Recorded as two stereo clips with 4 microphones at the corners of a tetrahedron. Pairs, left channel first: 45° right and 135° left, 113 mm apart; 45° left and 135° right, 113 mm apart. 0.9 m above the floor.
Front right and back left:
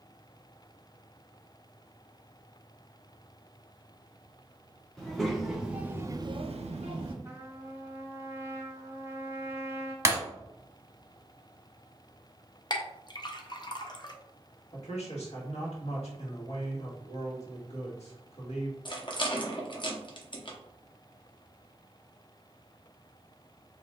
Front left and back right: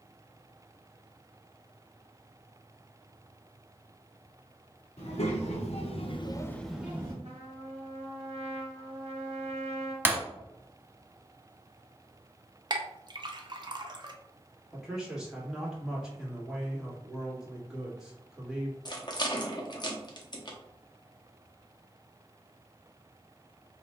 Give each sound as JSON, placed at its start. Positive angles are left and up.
{"t": 5.0, "sound": "a child speaking", "azimuth_deg": 40, "distance_m": 1.3}
{"t": 7.2, "sound": "a trumpet", "azimuth_deg": -155, "distance_m": 0.9}
{"t": 10.1, "sound": "breaking glass", "azimuth_deg": 175, "distance_m": 0.8}
{"t": 12.7, "sound": "a clink", "azimuth_deg": -90, "distance_m": 0.5}
{"t": 14.7, "sound": "a man speaking", "azimuth_deg": -50, "distance_m": 1.6}
{"t": 18.9, "sound": "a rattle", "azimuth_deg": -5, "distance_m": 0.7}